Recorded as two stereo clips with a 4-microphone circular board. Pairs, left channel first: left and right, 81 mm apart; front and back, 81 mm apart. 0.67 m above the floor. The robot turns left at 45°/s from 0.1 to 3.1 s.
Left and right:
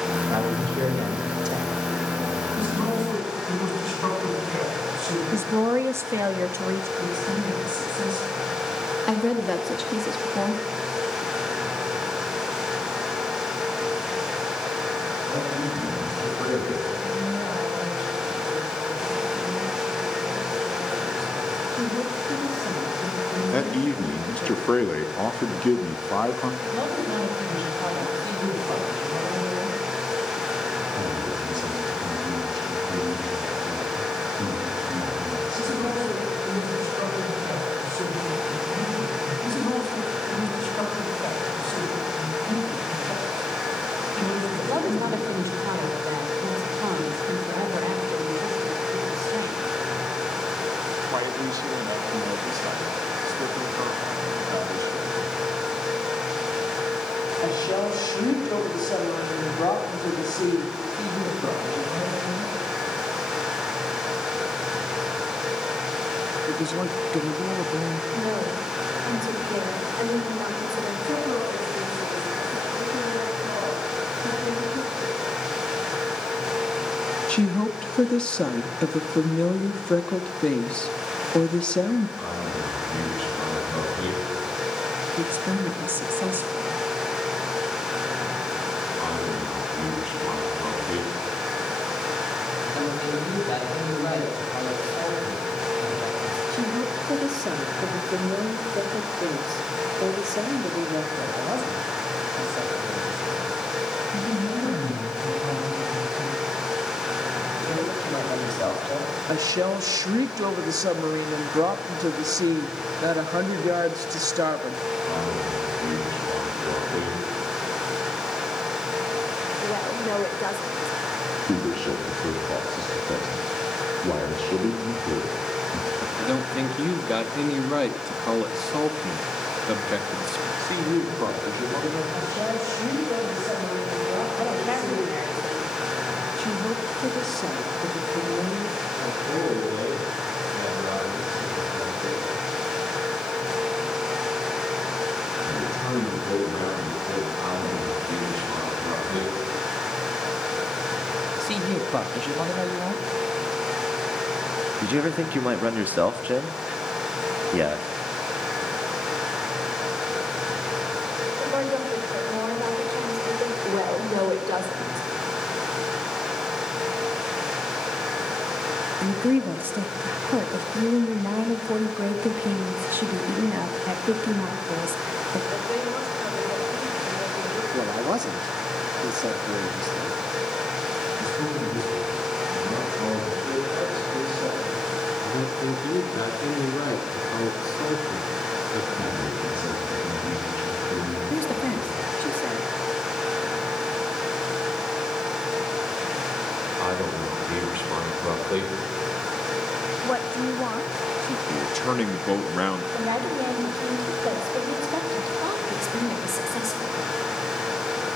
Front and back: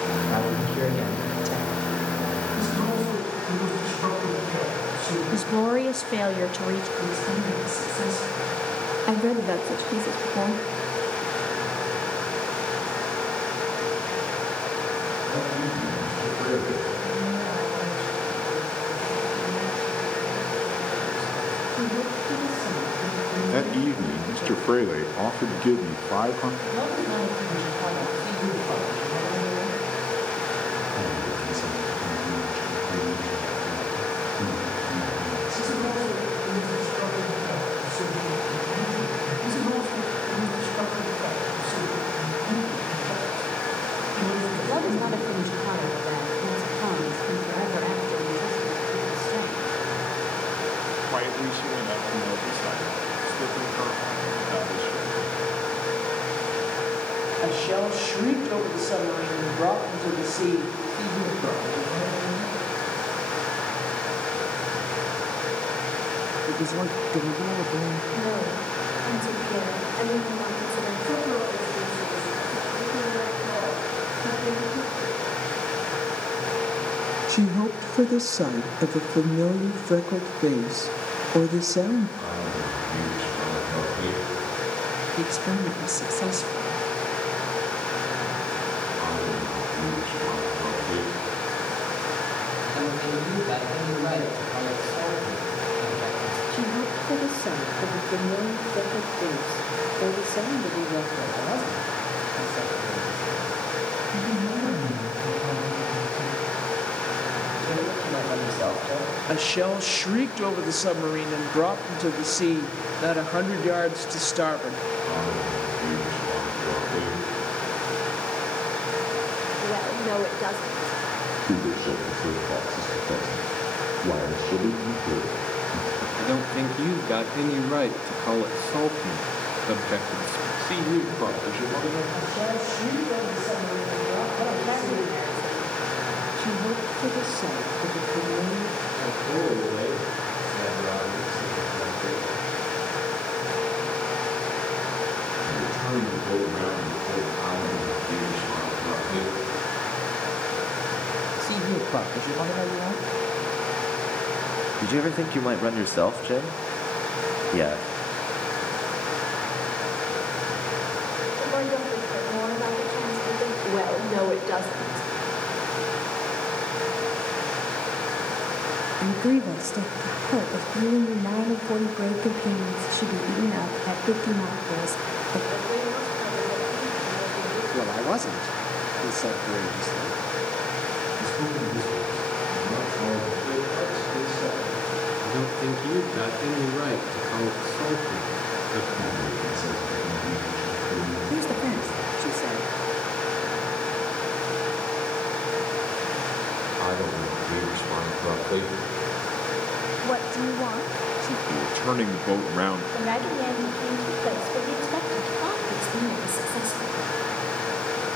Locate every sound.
0.3 s a man speaking: 50° right, 2.5 m; by 1.7 s 115° right, 2.5 m
2.5 s a man speaking: 150° right, 8 m; by 5.2 s 175° right, 8 m
5.3 s a woman speaking: 75° right, 0.6 m
7.0 s a woman speaking: 95° right, 5.5 m
9.1 s a woman speaking: 175° right, 0.9 m
15.3 s a man speaking: straight behind, 7.5 m
17.0 s a woman speaking: straight behind, 7.5 m
21.7 s a woman speaking: 125° right, 2 m
23.5 s a man speaking: 40° left, 0.5 m
26.6 s a woman speaking: 165° right, 3.5 m
28.1 s a woman speaking: 115° right, 4.5 m
30.9 s a man speaking: 90° right, 4.5 m
35.5 s a man speaking: 140° right, 8 m
39.4 s a man speaking: 170° left, 4 m
44.6 s a woman speaking: 135° right, 2 m
51.1 s a man speaking: 115° right, 1.0 m
57.4 s a woman speaking: 115° left, 1.6 m
60.9 s a woman speaking: 170° right, 8 m
66.5 s a man speaking: 175° right, 0.6 m
68.1 s a woman speaking: 60° right, 2.5 m
71.0 s a woman speaking: 110° right, 9.5 m
77.3 s a woman speaking: 160° left, 0.7 m
82.2 s a man speaking: 175° left, 7 m
85.2 s a woman speaking: 105° right, 1.1 m
89.0 s a man speaking: 175° right, 5 m
92.6 s a man speaking: 160° left, 4 m
96.5 s a woman speaking: 70° right, 1.4 m
101.1 s a man speaking: 40° right, 5 m
104.1 s a man speaking: 130° left, 5.5 m
107.5 s a man speaking: 175° left, 4.5 m
109.3 s a woman speaking: 90° right, 0.7 m
115.0 s a man speaking: 120° right, 8.5 m
119.6 s a woman speaking: 65° left, 0.7 m
121.5 s a man speaking: 175° left, 1.4 m
126.2 s a man speaking: 170° right, 0.7 m
130.6 s a woman speaking: 110° right, 1.6 m
132.1 s a woman speaking: 135° right, 3 m
134.4 s a woman speaking: 170° right, 3 m
136.4 s a woman speaking: 175° left, 1.3 m
138.9 s a man speaking: 130° right, 8 m
145.5 s a man speaking: 130° left, 3 m
147.4 s a man speaking: 105° right, 8.5 m
151.4 s a woman speaking: straight ahead, 0.9 m
154.8 s a man speaking: 40° right, 0.5 m
161.4 s a woman speaking: 55° right, 2.5 m
163.7 s a woman speaking: 105° right, 2 m
169.0 s a woman speaking: 140° right, 0.9 m
175.5 s a woman speaking: straight behind, 2.5 m
177.7 s a man speaking: 80° right, 1.0 m
181.2 s a man speaking: 155° right, 5.5 m
183.4 s a man speaking: 100° right, 7.5 m
185.2 s a man speaking: 115° left, 2.0 m
189.0 s a man speaking: 160° right, 3.5 m
191.3 s a man speaking: 145° left, 1.0 m
196.8 s a man speaking: 160° right, 2.0 m
200.0 s a woman speaking: 20° left, 0.7 m
201.5 s a man speaking: 170° left, 0.5 m
202.9 s a woman speaking: 105° right, 2 m
205.7 s a woman speaking: straight behind, 2.5 m